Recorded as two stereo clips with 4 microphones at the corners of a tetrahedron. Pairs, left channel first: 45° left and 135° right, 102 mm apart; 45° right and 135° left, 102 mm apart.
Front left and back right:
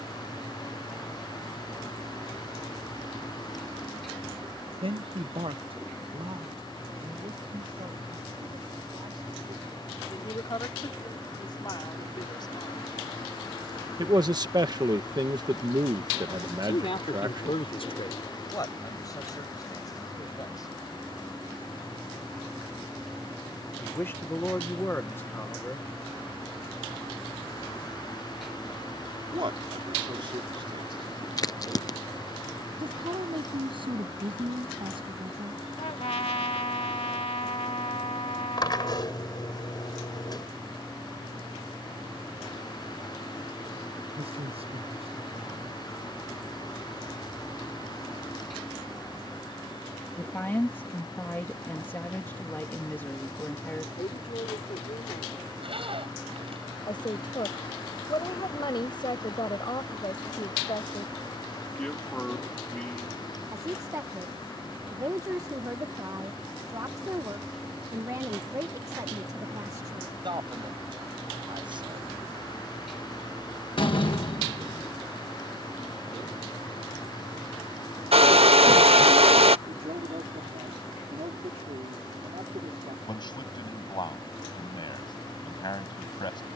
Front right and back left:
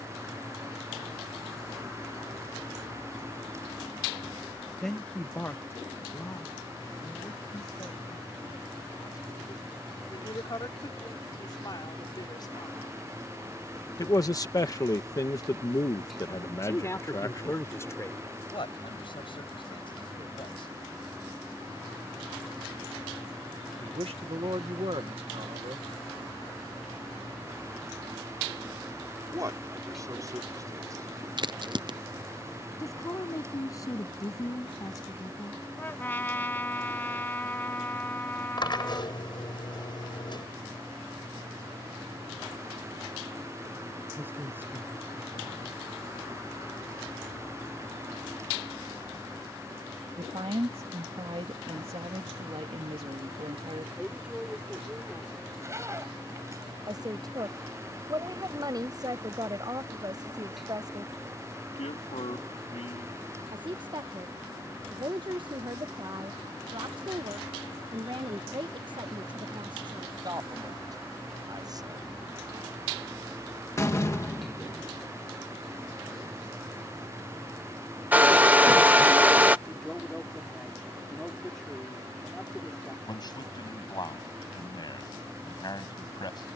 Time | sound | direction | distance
4.8 | a man speaking | 130° right | ?
10.1 | a woman speaking | 5° left | ?
14.0 | a man speaking | 95° right | ?
16.6 | a man speaking | 20° left | ?
18.5 | a man speaking | 10° right | ?
23.8 | a man speaking | 115° left | ?
29.3 | a man speaking | 170° right | ?
31.4 | a crack | 95° left | ?
32.8 | a woman speaking | 100° right | ?
35.8 | a trumpet | 25° left | ?
38.6 | a drill | straight ahead | ?
44.1 | a man speaking | 155° right | ?
50.2 | a woman speaking | 115° left | ?
54.0 | a woman speaking | 60° left | ?
55.5 | a zipper | 160° right | ?
56.9 | a woman speaking | 85° left | ?
61.8 | a man speaking | 35° right | ?
63.5 | a woman speaking | 170° left | ?
70.2 | a man speaking | 175° right | ?
73.8 | a door slam | 15° left | ?
78.1 | a hair dryer | 150° right | ?
79.7 | a man speaking | 130° right | ?
83.0 | a man speaking | straight ahead | ?